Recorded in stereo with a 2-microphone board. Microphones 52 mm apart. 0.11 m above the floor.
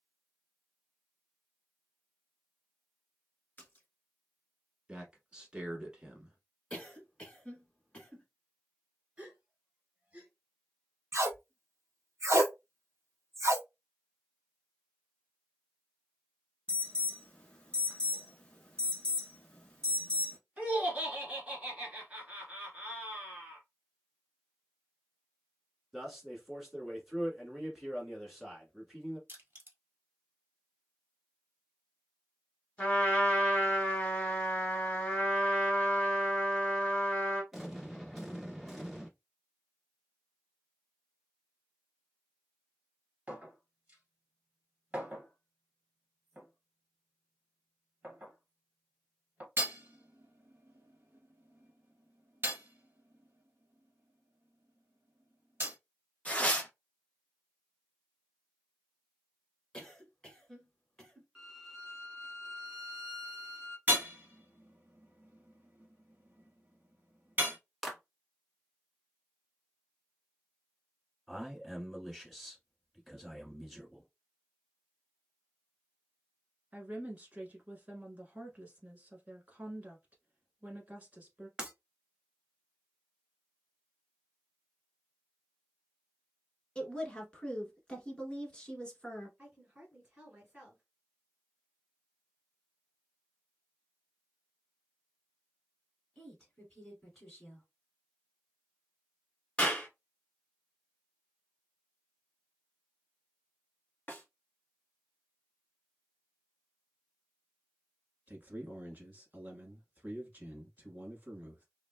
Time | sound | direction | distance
3.6 | a splash | 40° left (ahead or behind) | 1.2 m
4.9 | a man speaking | 20° right (ahead or behind) | 1.1 m
6.7 | a cough | 15° left (ahead or behind) | 1.6 m
9.2 | a gasp | 20° right (ahead or behind) | 1.7 m
11.1 | tape being pulled | 65° right (ahead or behind) | 0.6 m
16.7 | an alarm | 25° left (ahead or behind) | 0.8 m
20.6 | laughter | 25° right (ahead or behind) | 1.7 m
25.9 | a man speaking | centre (ahead or behind) | 1.3 m
29.3 | crushing | 45° right (ahead or behind) | 1.1 m
32.8 | a trumpet | 20° left (ahead or behind) | 1.7 m
37.5 | an explosion | centre (ahead or behind) | 1.0 m
43.3 | a clink | 25° right (ahead or behind) | 1.5 m
49.6 | hammering | 45° right (ahead or behind) | 1.1 m
56.2 | tearing paper | 30° left (ahead or behind) | 0.6 m
59.7 | a cough | 15° left (ahead or behind) | 1.4 m
61.4 | a violin | 10° right (ahead or behind) | 1.3 m
63.9 | hammering | 35° right (ahead or behind) | 1.5 m
67.8 | a clap | 5° left (ahead or behind) | 0.9 m
71.3 | a man speaking | centre (ahead or behind) | 1.5 m
76.7 | a woman speaking | 30° right (ahead or behind) | 1.2 m
81.6 | breaking glass | 15° right (ahead or behind) | 1.2 m
86.8 | a woman speaking | 20° left (ahead or behind) | 1.1 m
89.4 | a woman speaking | 15° right (ahead or behind) | 1.9 m
96.2 | a woman speaking | 10° left (ahead or behind) | 1.7 m
99.6 | a clap | 20° left (ahead or behind) | 1.2 m
104.1 | a snare drum | 40° left (ahead or behind) | 1.3 m
108.3 | a man speaking | 35° right (ahead or behind) | 1.2 m